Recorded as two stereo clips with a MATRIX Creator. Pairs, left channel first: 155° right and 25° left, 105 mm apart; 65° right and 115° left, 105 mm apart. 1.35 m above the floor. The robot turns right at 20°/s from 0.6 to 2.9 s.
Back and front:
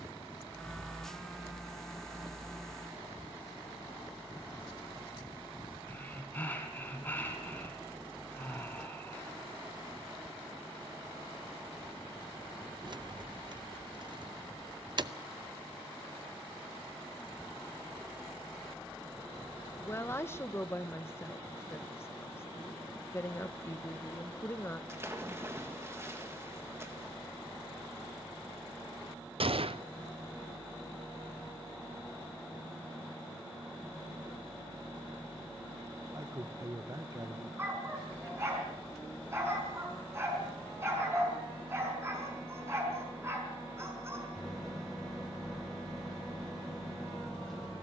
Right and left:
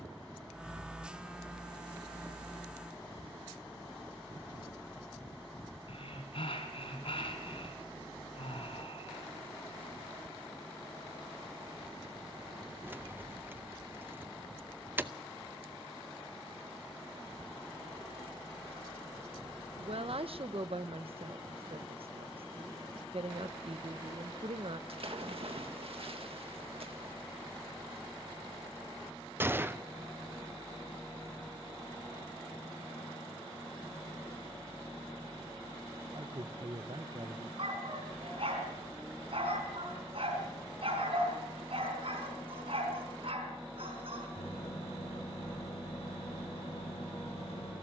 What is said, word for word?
Well, I shall go by myself, said Lucy, getting up eagerly and putting on I could see about that.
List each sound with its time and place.
5.9 s breathing: 85° right, 3 m
12.8 s keys jangling: 50° left, 0.7 m
19.8 s a woman speaking: 135° left, 0.9 m
24.9 s a splash: 90° left, 1.8 m
29.4 s a gunshot: 45° left, 0.5 m
36.1 s a man speaking: 80° left, 0.7 m
37.6 s a dog barking: 90° left, 4 m
44.4 s a microwave: 70° right, 5.5 m